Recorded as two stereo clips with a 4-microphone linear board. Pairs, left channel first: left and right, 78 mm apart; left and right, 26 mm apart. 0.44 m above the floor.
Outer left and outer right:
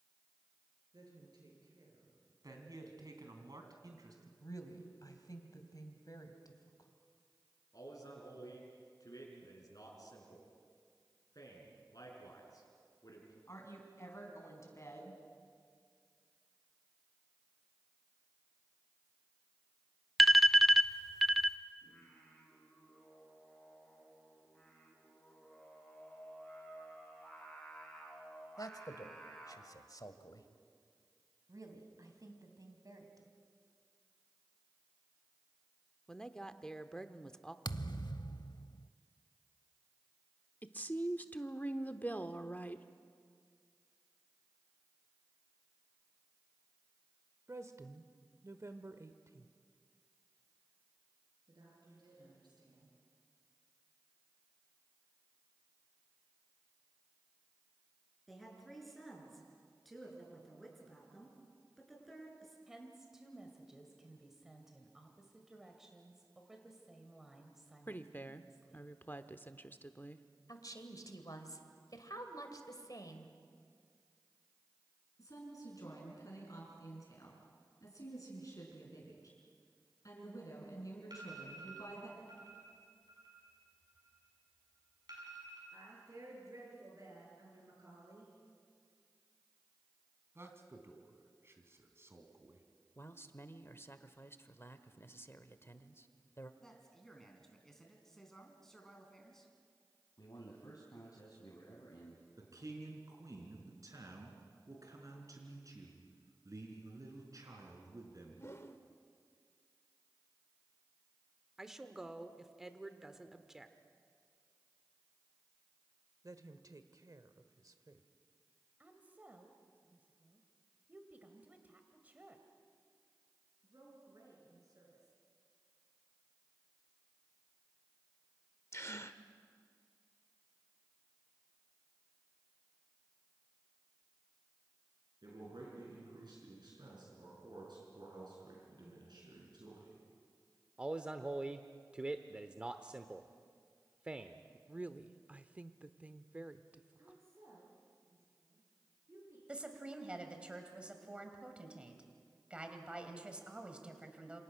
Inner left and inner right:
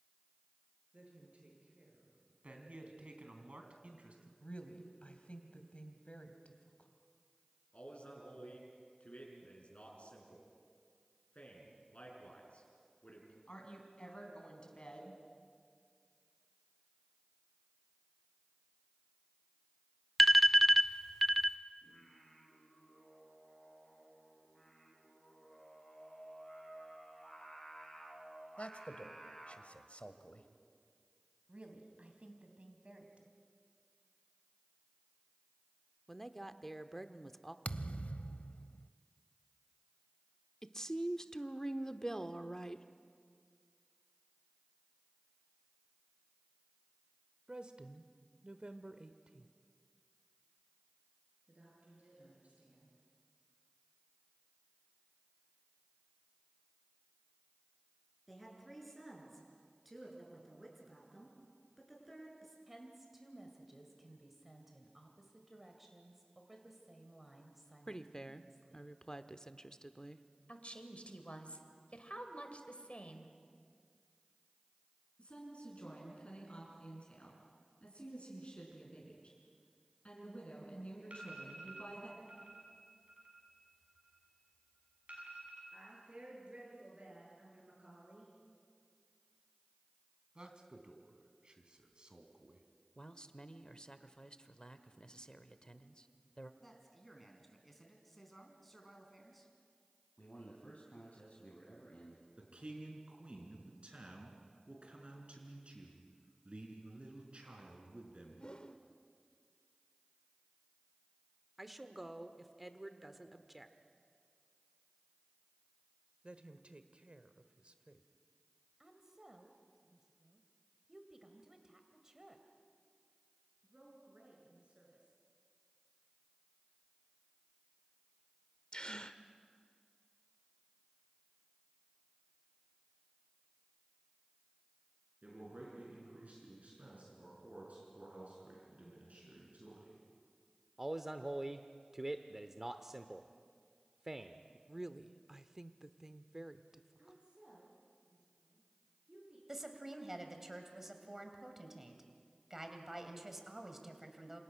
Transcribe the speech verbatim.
that he has taken a marked interest in. Really, I think the thing very difficult. All is unholy, to it that is not simple. Fame, likewise, would it... Aren't you ever going to bed? That's the door, she said sulkily. Really, I think the thing very difficult. When they got there, Bergman was off. It seems to ring the bell all right. Dresden, November eighteenth. The doctor did understand. They had three sons, two of them with their wits about them, but the third is... Hence, two messages can be sent in opposite directions over the same line simultaneously. Pretty fair, I replied disinterestedly. How changed he was, yet how much the same. The son was to join cutting off the entail as soon as he should be of age, and the widow and younger children who by then... I fared dreadful bad under Macaulay. That's the door, she said sulkily. Whilst many are sacrificed for lack of necessary attendance, there are... That's your management, isn't it, Cesar? Servile affairs? We won the first contest we were ever in. The king and queen of the town will come out to meet you, leading a little child with them. I shall go if Edward doesn't object. Let him take care of his fate. And so, Lucifer, you've begun to attack the church. Grow gray in service. It will greatly increase the expense of our courts or else greatly diminish their utility. All is unholy, to it that is not simple. Fame. Really, I think the thing very difficult. The supreme head of the church was a foreign potentate, guided by interests always different from those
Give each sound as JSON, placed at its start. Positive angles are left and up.
{"t": 0.9, "sound": "a woman speaking", "side_deg": -65, "distance_m": 8.5}
{"t": 2.4, "sound": "a man speaking", "side_deg": -60, "distance_m": 3.5}
{"t": 4.4, "sound": "a woman speaking", "side_deg": 55, "distance_m": 3.0}
{"t": 7.7, "sound": "a man speaking", "side_deg": 55, "distance_m": 5.5}
{"t": 13.5, "sound": "a woman speaking", "side_deg": 40, "distance_m": 4.5}
{"t": 20.2, "sound": "an alarm", "side_deg": 0, "distance_m": 0.7}
{"t": 21.8, "sound": "singing", "side_deg": 5, "distance_m": 6.0}
{"t": 28.6, "sound": "a man speaking", "side_deg": 60, "distance_m": 1.8}
{"t": 31.5, "sound": "a woman speaking", "side_deg": -55, "distance_m": 3.0}
{"t": 36.1, "sound": "a woman speaking", "side_deg": 10, "distance_m": 0.9}
{"t": 37.6, "sound": "a thud", "side_deg": 80, "distance_m": 0.6}
{"t": 40.6, "sound": "a woman speaking", "side_deg": 25, "distance_m": 0.8}
{"t": 47.5, "sound": "a woman speaking", "side_deg": -45, "distance_m": 1.1}
{"t": 51.5, "sound": "a woman speaking", "side_deg": -75, "distance_m": 8.0}
{"t": 58.3, "sound": "a woman speaking", "side_deg": 0, "distance_m": 6.0}
{"t": 62.7, "sound": "a woman speaking", "side_deg": -5, "distance_m": 2.0}
{"t": 67.9, "sound": "a woman speaking", "side_deg": 25, "distance_m": 0.8}
{"t": 70.5, "sound": "a woman speaking", "side_deg": 55, "distance_m": 2.5}
{"t": 75.2, "sound": "a woman speaking", "side_deg": 50, "distance_m": 6.0}
{"t": 81.1, "sound": "an alarm", "side_deg": -65, "distance_m": 6.0}
{"t": 85.7, "sound": "a woman speaking", "side_deg": -55, "distance_m": 7.5}
{"t": 90.3, "sound": "a man speaking", "side_deg": -35, "distance_m": 3.0}
{"t": 93.0, "sound": "a man speaking", "side_deg": 35, "distance_m": 1.2}
{"t": 96.6, "sound": "a man speaking", "side_deg": 5, "distance_m": 3.5}
{"t": 100.2, "sound": "a man speaking", "side_deg": 55, "distance_m": 3.5}
{"t": 102.4, "sound": "a man speaking", "side_deg": -50, "distance_m": 4.5}
{"t": 108.4, "sound": "a whoosh", "side_deg": 40, "distance_m": 1.3}
{"t": 111.6, "sound": "a woman speaking", "side_deg": -5, "distance_m": 1.3}
{"t": 116.2, "sound": "a woman speaking", "side_deg": -55, "distance_m": 1.3}
{"t": 118.8, "sound": "a woman speaking", "side_deg": -25, "distance_m": 1.7}
{"t": 123.6, "sound": "a woman speaking", "side_deg": -55, "distance_m": 6.0}
{"t": 128.7, "sound": "a gasp", "side_deg": 40, "distance_m": 0.9}
{"t": 135.2, "sound": "a man speaking", "side_deg": -75, "distance_m": 6.5}
{"t": 140.8, "sound": "a man speaking", "side_deg": -15, "distance_m": 0.8}
{"t": 144.7, "sound": "a woman speaking", "side_deg": -20, "distance_m": 0.9}
{"t": 147.0, "sound": "a woman speaking", "side_deg": -40, "distance_m": 9.5}
{"t": 149.5, "sound": "a woman speaking", "side_deg": -15, "distance_m": 2.5}